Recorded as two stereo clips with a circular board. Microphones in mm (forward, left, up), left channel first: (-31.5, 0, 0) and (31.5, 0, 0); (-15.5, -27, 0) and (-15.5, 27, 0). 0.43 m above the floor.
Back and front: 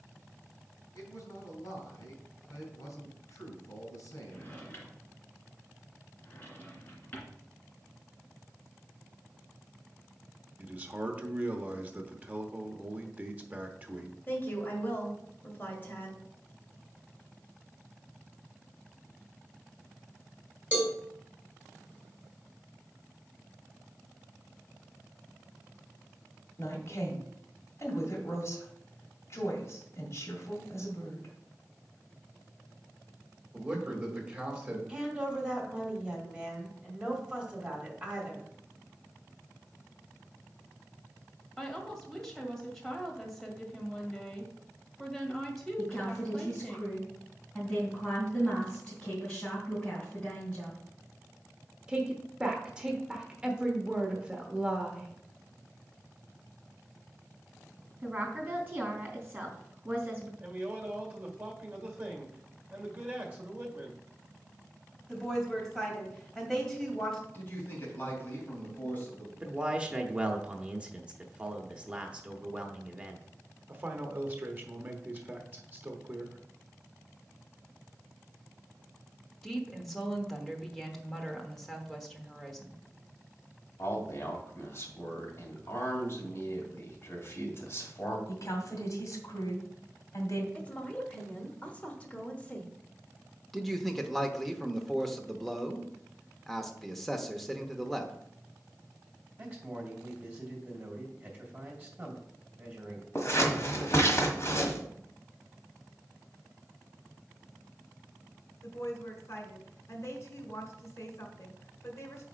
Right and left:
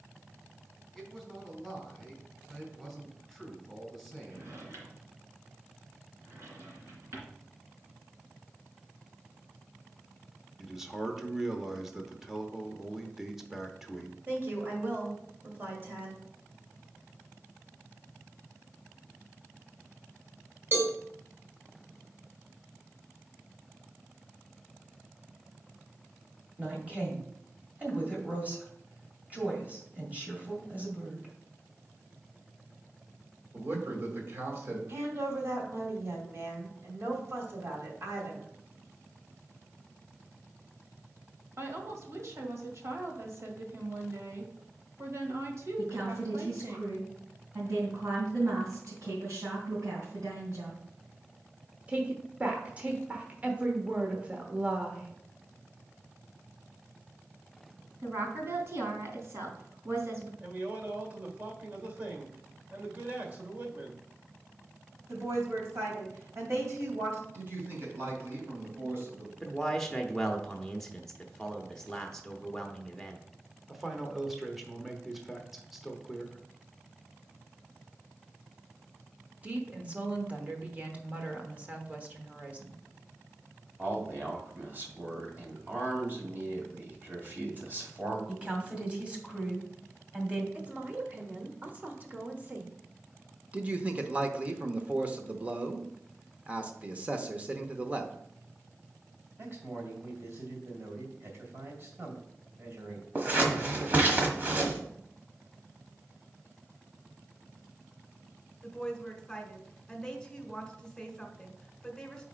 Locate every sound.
0.9 s a man speaking: 175° left, 2.5 m
4.2 s a drawer: 120° left, 2.5 m
10.6 s a man speaking: 15° left, 0.9 m
14.3 s a woman speaking: 125° left, 2.5 m
20.7 s a cowbell: 55° left, 1.9 m
26.6 s a woman speaking: 145° left, 2.0 m
33.5 s a man speaking: 65° left, 2 m
34.9 s a woman speaking: 70° left, 2.5 m
41.6 s a woman speaking: 95° left, 1.8 m
45.8 s a woman speaking: 115° left, 3 m
51.9 s a woman speaking: 60° left, 1.2 m
58.0 s a woman speaking: 60° left, 3 m
60.4 s a man speaking: 55° left, 2.0 m
65.1 s a woman speaking: 95° left, 2.5 m
67.3 s a man speaking: 125° left, 3.5 m
69.4 s a man speaking: 25° right, 0.9 m
73.7 s a man speaking: 5° left, 1.1 m
79.4 s a woman speaking: 90° left, 1.2 m
83.8 s a man speaking: 135° left, 2 m
88.3 s a woman speaking: 155° left, 2 m
90.5 s a woman speaking: 125° left, 1.1 m
93.5 s a man speaking: 90° left, 0.8 m
99.4 s a man speaking: 60° left, 2.5 m
103.2 s scissors: 140° left, 1.5 m
108.6 s a woman speaking: 170° right, 1.6 m